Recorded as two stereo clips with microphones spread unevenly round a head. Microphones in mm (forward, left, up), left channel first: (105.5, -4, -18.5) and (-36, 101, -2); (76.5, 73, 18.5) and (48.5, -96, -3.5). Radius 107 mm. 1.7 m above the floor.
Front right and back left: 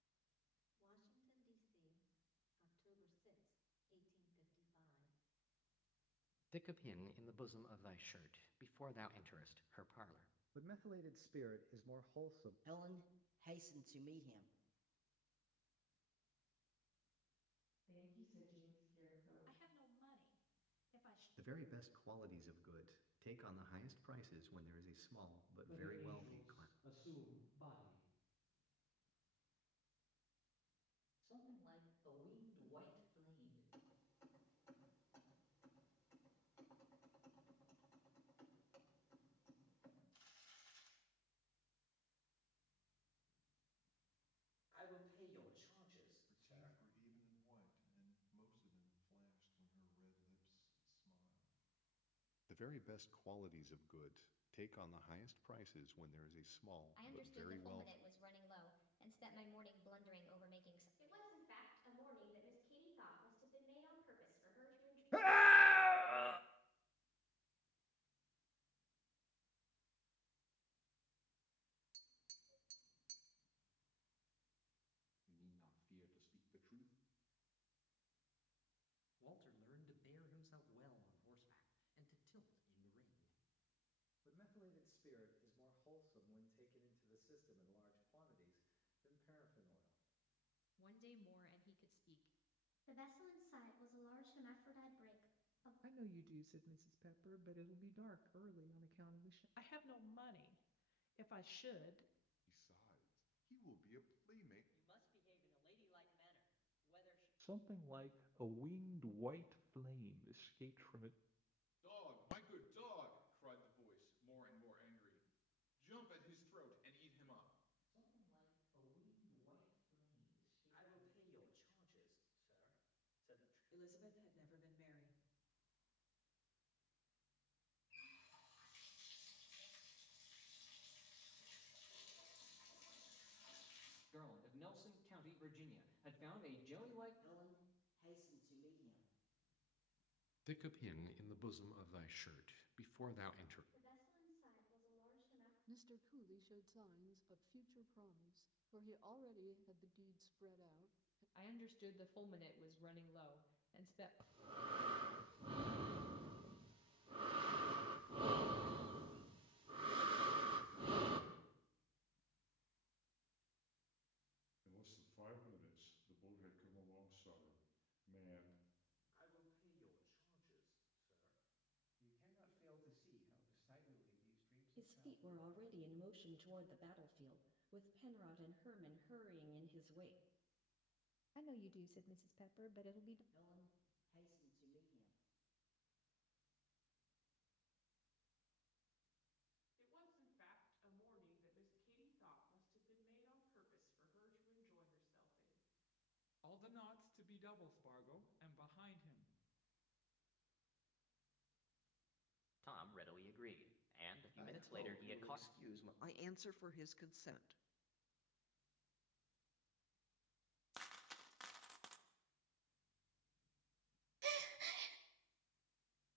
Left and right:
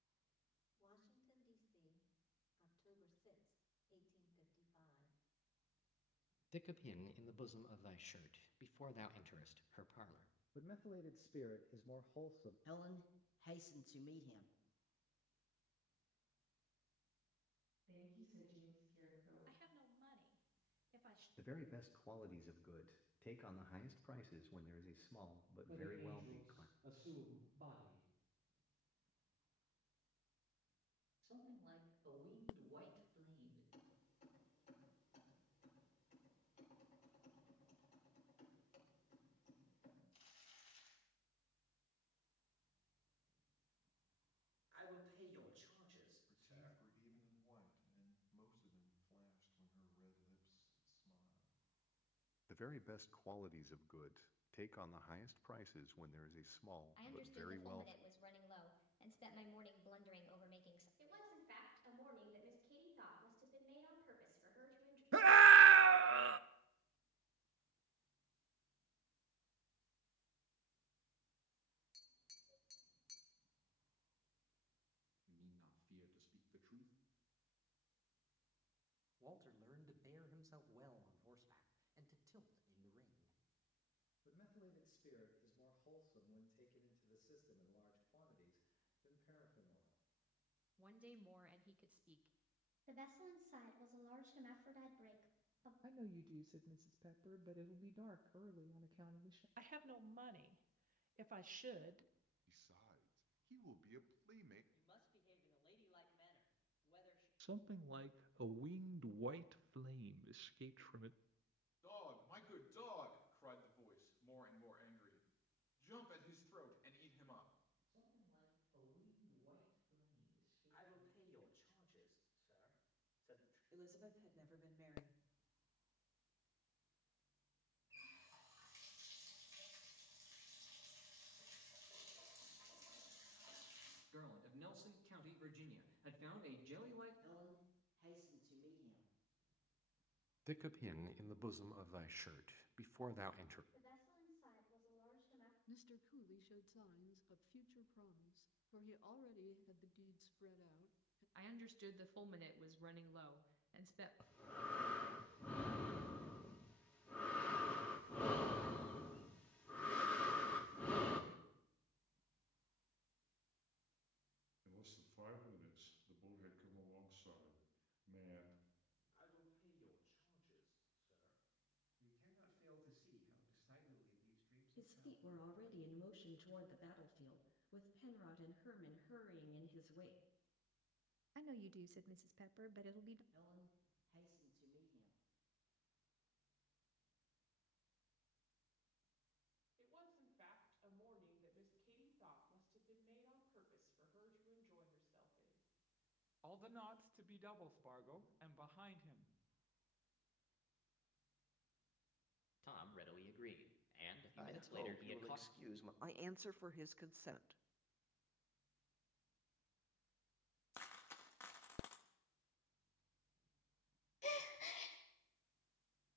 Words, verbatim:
Washington, D C, October sixth, eighteen fifty-five. Thick a pin in the bosom of thy shirt, before thou enterest her parlor. But methylated spirit is more wholesome. Ellen hastened to meet him. Thank you, said James Scarecrow. I have no money. If I The very best qualities of good take on the highest prices when there is a small but, but very wealthy class. Assume body. Something like a winged white flame. I will pay your charges. Her teeth were even and white, and most of them flashed when her red lips smiled. The very best qualities of good take on the highest prices when there is a small I understood but very the fulminate well was running low, and spent my morning blundering over making. It was, in fact, a morning that Miss Katie thought must have been made on purpose for her to enjoy. You need not fear to speak the truth. Walter learned to bear himself well on horseback, and to tilt in the ring. But methylated spirit is more wholesome when taken into the system in large quantities than paraffin oil. One day more and he could speak. The vessel inside was a large hermaphrodite brig. Of I know you do, said Missus Pepper, but it'll be dark early on account of the show. I have no money. If I should. Besides, he will be a playmate. You must behave in a ladylike manner. Whether something like a winged white flame escaped from it. Dog, my good dog, cried the voice, more and more angry. Jump at his throat and eat him up. Something like a winged white flame escaped. I will pay your charges, sir, said the tree. Elizabeth had never been married. Girl of Nelson County, Virginia, had found a jelly-like. Ellen hastened to meet him. Stick a pin in the bosom of thy shirt before thou enter. The vessel inside was a large hermaphrodite. Mister Cooley showed signs of future promise, for he already had the deed spread out. I understood the fulminate was running low, and spent. In less than five minutes, the boat had come alongside. Man. I will pay your charges, sir. You cannot fail to see how decidedly these dreams. His feet were already in motion toward the battlefield, with Penrod and Herman hurrying in his wake. I know you do, said Missus Pepper, but it'll be. Ellen hastened to meet him. It was, in fact, a morning that Miss Katie thought must have been made on purpose for her to enjoy herself in. All the knots to be double, Spargo, and behind him. Tom readily agreed, and a few I minutes later he had caught. Excuse me, I answer for his consent.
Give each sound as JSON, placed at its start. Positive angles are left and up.
{"t": 0.8, "sound": "a woman speaking", "azimuth_deg": 15, "distance_m": 7.0}
{"t": 6.5, "sound": "a man speaking", "azimuth_deg": 45, "distance_m": 1.1}
{"t": 10.6, "sound": "a man speaking", "azimuth_deg": 135, "distance_m": 0.5}
{"t": 12.7, "sound": "a man speaking", "azimuth_deg": 110, "distance_m": 1.3}
{"t": 17.9, "sound": "a woman speaking", "azimuth_deg": -85, "distance_m": 8.5}
{"t": 19.5, "sound": "a woman speaking", "azimuth_deg": -70, "distance_m": 3.0}
{"t": 21.4, "sound": "a man speaking", "azimuth_deg": 165, "distance_m": 0.9}
{"t": 25.7, "sound": "a man speaking", "azimuth_deg": -65, "distance_m": 4.0}
{"t": 31.2, "sound": "a man speaking", "azimuth_deg": -85, "distance_m": 7.5}
{"t": 33.7, "sound": "keys jangling", "azimuth_deg": 40, "distance_m": 3.5}
{"t": 40.1, "sound": "crumpling", "azimuth_deg": 25, "distance_m": 5.0}
{"t": 44.7, "sound": "a man speaking", "azimuth_deg": -110, "distance_m": 6.5}
{"t": 46.3, "sound": "a man speaking", "azimuth_deg": 10, "distance_m": 6.5}
{"t": 52.5, "sound": "a man speaking", "azimuth_deg": 10, "distance_m": 0.7}
{"t": 57.0, "sound": "a woman speaking", "azimuth_deg": 25, "distance_m": 3.0}
{"t": 61.0, "sound": "a woman speaking", "azimuth_deg": -75, "distance_m": 6.5}
{"t": 65.1, "sound": "a scream", "azimuth_deg": -125, "distance_m": 0.6}
{"t": 71.9, "sound": "tapping", "azimuth_deg": 170, "distance_m": 0.9}
{"t": 75.3, "sound": "a man speaking", "azimuth_deg": -120, "distance_m": 2.5}
{"t": 79.2, "sound": "a man speaking", "azimuth_deg": -30, "distance_m": 2.0}
{"t": 84.2, "sound": "a man speaking", "azimuth_deg": 40, "distance_m": 2.5}
{"t": 90.8, "sound": "a woman speaking", "azimuth_deg": -15, "distance_m": 1.3}
{"t": 92.9, "sound": "a woman speaking", "azimuth_deg": -60, "distance_m": 3.5}
{"t": 95.8, "sound": "a woman speaking", "azimuth_deg": -170, "distance_m": 0.5}
{"t": 99.6, "sound": "a woman speaking", "azimuth_deg": -65, "distance_m": 1.0}
{"t": 102.5, "sound": "a man speaking", "azimuth_deg": -85, "distance_m": 1.1}
{"t": 104.7, "sound": "a woman speaking", "azimuth_deg": 20, "distance_m": 4.0}
{"t": 107.4, "sound": "a man speaking", "azimuth_deg": -135, "distance_m": 0.5}
{"t": 111.8, "sound": "a man speaking", "azimuth_deg": 5, "distance_m": 3.5}
{"t": 117.9, "sound": "a man speaking", "azimuth_deg": -70, "distance_m": 8.5}
{"t": 120.7, "sound": "a man speaking", "azimuth_deg": 5, "distance_m": 7.5}
{"t": 123.7, "sound": "a woman speaking", "azimuth_deg": -25, "distance_m": 4.0}
{"t": 127.9, "sound": "a running tap", "azimuth_deg": -25, "distance_m": 5.5}
{"t": 134.1, "sound": "a man speaking", "azimuth_deg": -125, "distance_m": 3.0}
{"t": 137.2, "sound": "a man speaking", "azimuth_deg": -80, "distance_m": 3.0}
{"t": 140.5, "sound": "a man speaking", "azimuth_deg": -25, "distance_m": 0.9}
{"t": 143.7, "sound": "a woman speaking", "azimuth_deg": 10, "distance_m": 8.0}
{"t": 145.7, "sound": "a woman speaking", "azimuth_deg": 75, "distance_m": 0.9}
{"t": 151.3, "sound": "a woman speaking", "azimuth_deg": -105, "distance_m": 1.3}
{"t": 154.2, "sound": "breathing", "azimuth_deg": 145, "distance_m": 1.3}
{"t": 164.7, "sound": "a man speaking", "azimuth_deg": -85, "distance_m": 3.0}
{"t": 169.1, "sound": "a man speaking", "azimuth_deg": 25, "distance_m": 5.0}
{"t": 172.0, "sound": "a man speaking", "azimuth_deg": -130, "distance_m": 3.5}
{"t": 174.8, "sound": "a woman speaking", "azimuth_deg": 85, "distance_m": 1.5}
{"t": 181.3, "sound": "a woman speaking", "azimuth_deg": -105, "distance_m": 0.7}
{"t": 183.3, "sound": "a man speaking", "azimuth_deg": -85, "distance_m": 2.0}
{"t": 189.8, "sound": "a woman speaking", "azimuth_deg": -45, "distance_m": 6.0}
{"t": 196.4, "sound": "a man speaking", "azimuth_deg": -20, "distance_m": 1.6}
{"t": 202.6, "sound": "a man speaking", "azimuth_deg": 45, "distance_m": 1.8}
{"t": 204.4, "sound": "a man speaking", "azimuth_deg": -5, "distance_m": 1.7}
{"t": 206.0, "sound": "a woman speaking", "azimuth_deg": -20, "distance_m": 0.5}
{"t": 210.7, "sound": "a dropped coin", "azimuth_deg": 70, "distance_m": 1.1}
{"t": 214.2, "sound": "a gasp", "azimuth_deg": 135, "distance_m": 1.0}